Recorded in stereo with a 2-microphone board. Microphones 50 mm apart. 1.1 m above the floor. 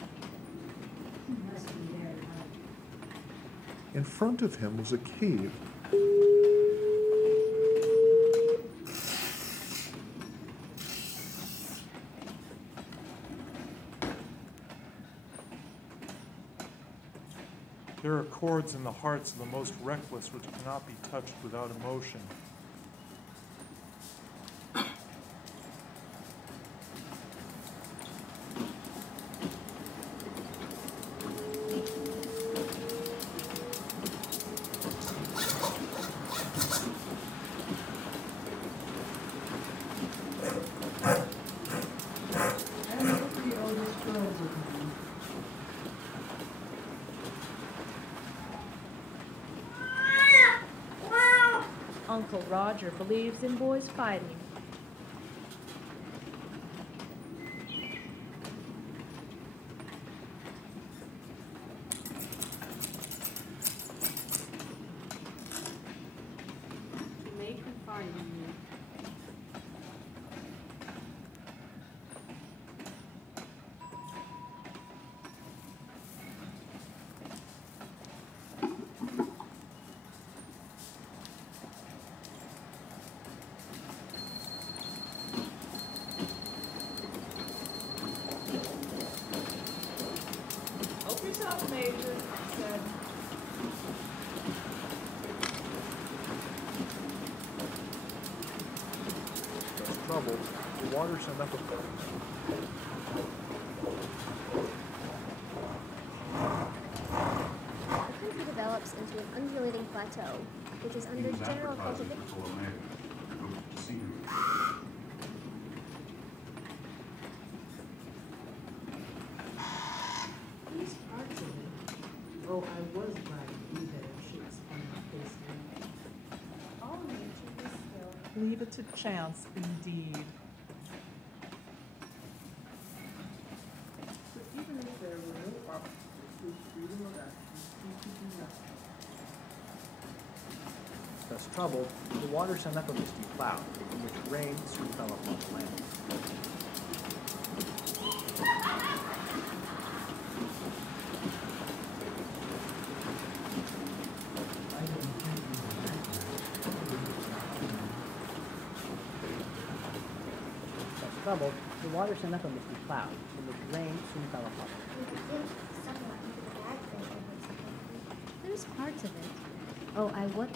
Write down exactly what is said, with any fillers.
In front of him was a cave. There are chords in the hearts of the most reckless which cannot be touched without emotion. Uncle Roger believes in boys fighting. To make confide in you. Major said. That's trouble. The water's enough of that. The country develops into an undulating plateau, which is under general cultivation. Oh, I was glad to be there. She explained hastily. All nature is still. Leave it to chance, indeed. But even if there were no obstacles to freedom of action, he could do nothing. Thus troubled, the water sent up a misty cloud, in which rain soon fell upon the land. Troubled, the water sent up a misty cloud, from which rain soon fell upon it. There's parts of it. Oh, I would.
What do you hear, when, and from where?
1.3 s a woman speaking: 80° right, 9 m
3.9 s a man speaking: 55° right (ahead or behind), 0.7 m
5.9 s an alarm: 45° right (ahead or behind), 0.9 m
8.8 s tearing paper: 90° right, 8.5 m
12.9 s a drawer: 45° left (ahead or behind), 1.0 m
18.0 s a man speaking: 40° left (ahead or behind), 0.9 m
24.7 s a cough: 35° left (ahead or behind), 1.8 m
31.2 s an alarm: 65° right (ahead or behind), 9.5 m
34.9 s a zipper: 10° left (ahead or behind), 3.5 m
40.4 s sawing: 50° left (ahead or behind), 4.5 m
42.9 s a woman speaking: 60° left (ahead or behind), 6 m
48.4 s a cat meowing: 45° left (ahead or behind), 3 m
52.1 s a woman speaking: 35° right (ahead or behind), 1.1 m
57.4 s a bird: 65° left (ahead or behind), 1.8 m
61.9 s scissors: 65° right (ahead or behind), 2.5 m
65.4 s chewing: 50° left (ahead or behind), 3 m
67.2 s a woman speaking: 45° left (ahead or behind), 2.5 m
73.8 s a bell: 85° right, 8.5 m
78.6 s a rattle: 35° left (ahead or behind), 1.6 m
84.1 s an alarm clock: 40° right (ahead or behind), 8 m
91.0 s a woman speaking: 30° right (ahead or behind), 4 m
95.4 s a camera shutter: 20° left (ahead or behind), 1.3 m
99.8 s a man speaking: 55° left (ahead or behind), 0.7 m
101.7 s breathing: 85° right, 8.5 m
108.1 s a woman speaking: 80° right, 0.9 m
111.2 s a man speaking: 75° left (ahead or behind), 7 m
114.3 s an alarm: 85° right, 6.5 m
119.3 s a bird: 85° left, 1.7 m
120.7 s a woman speaking: 60° right (ahead or behind), 3 m
126.8 s a woman speaking: 75° left (ahead or behind), 3 m
128.3 s a woman speaking: 60° right (ahead or behind), 1.1 m
134.3 s a woman speaking: 55° left (ahead or behind), 2.5 m
141.3 s a man speaking: 70° left (ahead or behind), 1.0 m
148.0 s laughter: 45° right (ahead or behind), 10 m
154.7 s a man speaking: 50° left (ahead or behind), 6.5 m
159.0 s a child speaking: 15° left (ahead or behind), 5 m
161.0 s a man speaking: 45° right (ahead or behind), 0.7 m
164.9 s a woman speaking: 65° right (ahead or behind), 4.5 m
168.4 s a woman speaking: 10° left (ahead or behind), 1.4 m